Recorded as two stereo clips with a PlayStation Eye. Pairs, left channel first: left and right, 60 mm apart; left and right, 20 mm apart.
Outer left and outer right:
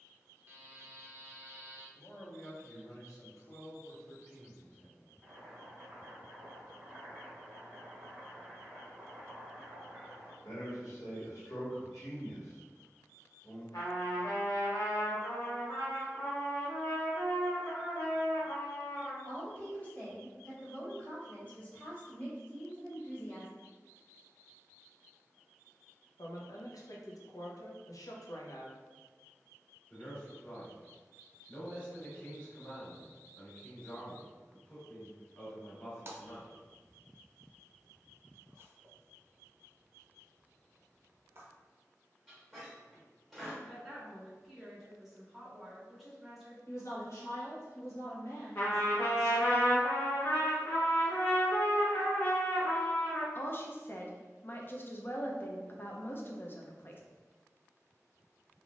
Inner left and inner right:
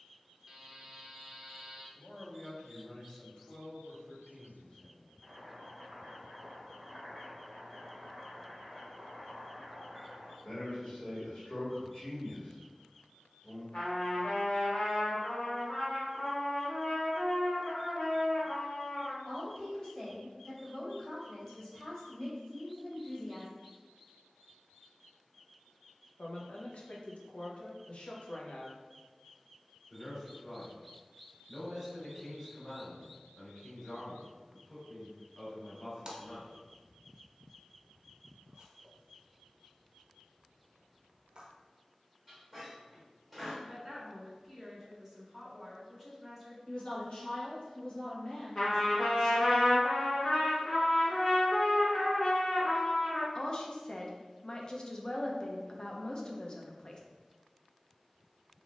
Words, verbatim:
Or are we up to you running some twelve or thirteen these days? That is to say, a stroke of genius. All came to say that the vote of confidence was passed amid scenes of enthusiasm. From an unexpected quarter, a shot rang out. The nurse replied, "No less than the king's command and the king's army could put me out of my bothy tonight." At that moment, Peter entered with some hot water, which his master... He was not a child, he was not a man. All she said might just as well have been about most of those other places.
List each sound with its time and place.
0.5 s a buzzer: 35° right (ahead or behind), 0.6 m
1.9 s a man speaking: 80° left, 1.1 m
5.2 s boiling: 15° right (ahead or behind), 1.5 m
10.4 s a man speaking: 70° left (ahead or behind), 1.5 m
13.7 s a trumpet: 80° left, 1.1 m
19.2 s a woman speaking: 25° left (ahead or behind), 1.5 m
26.2 s a woman speaking: 75° left (ahead or behind), 0.7 m
29.9 s a man speaking: 25° left (ahead or behind), 1.5 m
36.0 s a splash: 40° right (ahead or behind), 0.6 m
42.3 s a squeak: 5° left (ahead or behind), 1.3 m
43.6 s a woman speaking: 5° right (ahead or behind), 1.2 m
46.7 s a woman speaking: 55° left (ahead or behind), 1.3 m
48.5 s a trumpet: 30° left (ahead or behind), 1.1 m
53.4 s a woman speaking: 40° left (ahead or behind), 0.5 m